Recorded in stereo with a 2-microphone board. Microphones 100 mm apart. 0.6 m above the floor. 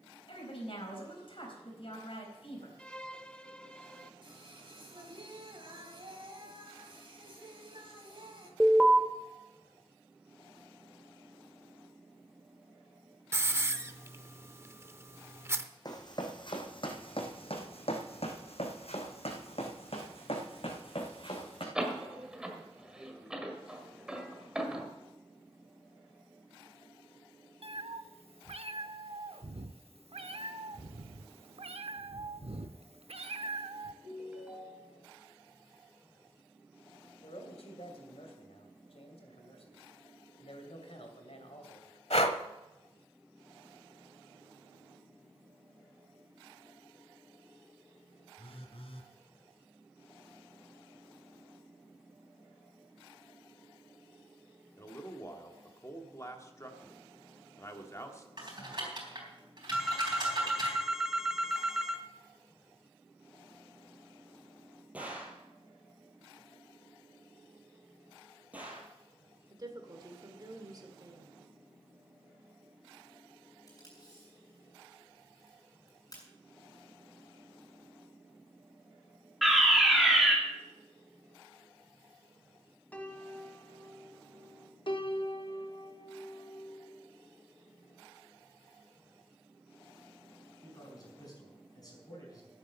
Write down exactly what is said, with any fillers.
Everybody now is a little touched with the operatic fever. There was no kennel for men also. In a little while, a cold blast struck me, and I was out. Difficulty from no use of data. He thought it was a pistol and supported it.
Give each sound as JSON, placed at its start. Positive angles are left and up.
{"t": 0.3, "sound": "a woman speaking", "side_deg": 60, "distance_m": 4.0}
{"t": 2.8, "sound": "a violin", "side_deg": 10, "distance_m": 0.6}
{"t": 4.2, "sound": "singing", "side_deg": -50, "distance_m": 2.5}
{"t": 8.6, "sound": "an alarm", "side_deg": 0, "distance_m": 1.1}
{"t": 13.3, "sound": "a hiss", "side_deg": -25, "distance_m": 0.6}
{"t": 15.8, "sound": "running footsteps", "side_deg": 40, "distance_m": 1.8}
{"t": 21.8, "sound": "a door slam", "side_deg": -5, "distance_m": 1.8}
{"t": 27.6, "sound": "a cat meowing", "side_deg": -70, "distance_m": 0.6}
{"t": 34.0, "sound": "a ringtone", "side_deg": -15, "distance_m": 3.5}
{"t": 37.2, "sound": "a man speaking", "side_deg": 70, "distance_m": 2.5}
{"t": 42.1, "sound": "breathing", "side_deg": 80, "distance_m": 0.9}
{"t": 48.4, "sound": "a phone buzzing", "side_deg": 65, "distance_m": 1.6}
{"t": 54.8, "sound": "a man speaking", "side_deg": 30, "distance_m": 1.4}
{"t": 58.4, "sound": "typing on a keyboard", "side_deg": -45, "distance_m": 4.0}
{"t": 59.7, "sound": "a phone ringing", "side_deg": -5, "distance_m": 1.1}
{"t": 64.9, "sound": "a gunshot", "side_deg": -15, "distance_m": 3.0}
{"t": 69.5, "sound": "a woman speaking", "side_deg": -40, "distance_m": 2.0}
{"t": 73.7, "sound": "tape being pulled", "side_deg": 35, "distance_m": 7.5}
{"t": 79.4, "sound": "a fire alarm", "side_deg": 0, "distance_m": 2.0}
{"t": 82.9, "sound": "a piano", "side_deg": 15, "distance_m": 0.9}
{"t": 84.9, "sound": "a piano", "side_deg": 55, "distance_m": 0.8}
{"t": 90.6, "sound": "a man speaking", "side_deg": 40, "distance_m": 4.5}